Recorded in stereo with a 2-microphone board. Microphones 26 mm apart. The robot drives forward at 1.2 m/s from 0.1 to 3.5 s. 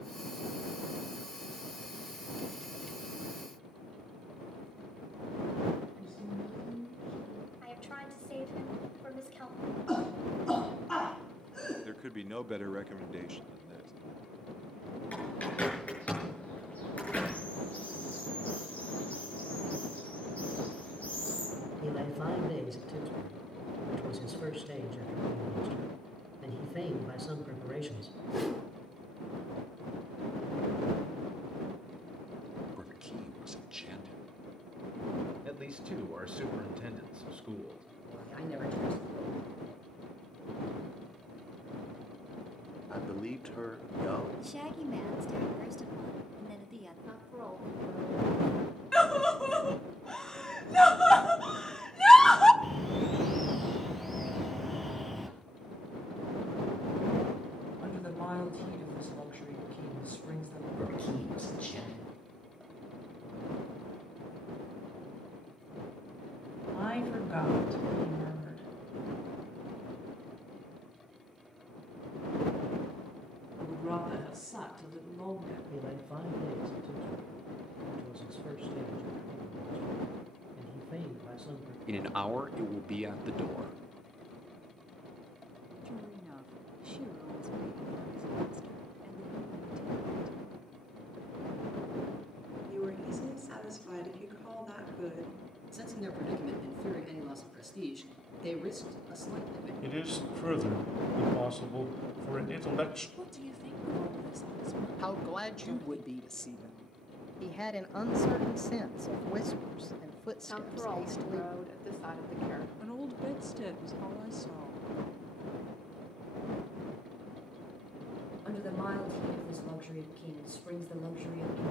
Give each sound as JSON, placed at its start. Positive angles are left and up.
{"t": 6.0, "sound": "a woman speaking", "side_deg": 65, "distance_m": 5.0}
{"t": 7.6, "sound": "a woman speaking", "side_deg": 35, "distance_m": 3.5}
{"t": 9.9, "sound": "a shout", "side_deg": 35, "distance_m": 6.0}
{"t": 11.8, "sound": "a man speaking", "side_deg": -20, "distance_m": 0.6}
{"t": 15.1, "sound": "a bird", "side_deg": 75, "distance_m": 7.0}
{"t": 21.8, "sound": "a man speaking", "side_deg": -5, "distance_m": 8.0}
{"t": 28.3, "sound": "a whoosh", "side_deg": 5, "distance_m": 1.8}
{"t": 32.8, "sound": "a man speaking", "side_deg": -25, "distance_m": 1.3}
{"t": 35.5, "sound": "a man speaking", "side_deg": -45, "distance_m": 2.0}
{"t": 38.0, "sound": "a man speaking", "side_deg": 60, "distance_m": 8.0}
{"t": 42.9, "sound": "a man speaking", "side_deg": 30, "distance_m": 1.2}
{"t": 44.4, "sound": "a woman speaking", "side_deg": -10, "distance_m": 1.2}
{"t": 47.0, "sound": "a woman speaking", "side_deg": -70, "distance_m": 2.5}
{"t": 48.9, "sound": "a scream", "side_deg": 25, "distance_m": 1.1}
{"t": 52.6, "sound": "a bird", "side_deg": 0, "distance_m": 2.5}
{"t": 57.8, "sound": "a woman speaking", "side_deg": 80, "distance_m": 4.0}
{"t": 60.8, "sound": "a man speaking", "side_deg": 80, "distance_m": 9.5}
{"t": 66.7, "sound": "a woman speaking", "side_deg": 50, "distance_m": 4.0}
{"t": 73.6, "sound": "a woman speaking", "side_deg": 15, "distance_m": 4.5}
{"t": 75.7, "sound": "a man speaking", "side_deg": -35, "distance_m": 2.5}
{"t": 81.9, "sound": "a man speaking", "side_deg": -30, "distance_m": 0.7}
{"t": 85.8, "sound": "a woman speaking", "side_deg": -40, "distance_m": 1.0}
{"t": 92.7, "sound": "a woman speaking", "side_deg": 5, "distance_m": 7.0}
{"t": 95.7, "sound": "a man speaking", "side_deg": 10, "distance_m": 5.5}
{"t": 99.8, "sound": "a man speaking", "side_deg": 20, "distance_m": 2.5}
{"t": 103.2, "sound": "a woman speaking", "side_deg": -5, "distance_m": 1.6}
{"t": 105.0, "sound": "a woman speaking", "side_deg": 20, "distance_m": 0.7}
{"t": 107.4, "sound": "a woman speaking", "side_deg": 20, "distance_m": 0.5}
{"t": 110.5, "sound": "a woman speaking", "side_deg": 60, "distance_m": 1.7}
{"t": 112.8, "sound": "a woman speaking", "side_deg": 10, "distance_m": 0.9}
{"t": 118.5, "sound": "a woman speaking", "side_deg": 65, "distance_m": 3.5}